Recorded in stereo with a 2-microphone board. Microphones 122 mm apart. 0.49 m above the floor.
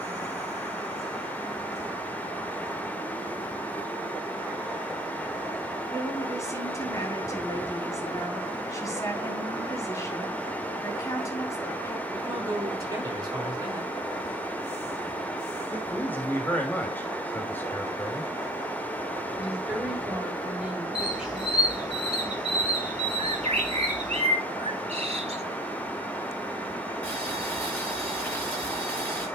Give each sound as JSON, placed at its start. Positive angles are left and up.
{"t": 5.9, "sound": "a woman speaking", "side_deg": 25, "distance_m": 3.0}
{"t": 12.1, "sound": "a man speaking", "side_deg": -30, "distance_m": 4.5}
{"t": 15.7, "sound": "a man speaking", "side_deg": 15, "distance_m": 2.5}
{"t": 19.4, "sound": "a woman speaking", "side_deg": -10, "distance_m": 4.0}
{"t": 20.9, "sound": "a squeak", "side_deg": 35, "distance_m": 1.7}
{"t": 23.2, "sound": "a bird", "side_deg": -60, "distance_m": 1.4}
{"t": 27.0, "sound": "boiling", "side_deg": 10, "distance_m": 6.5}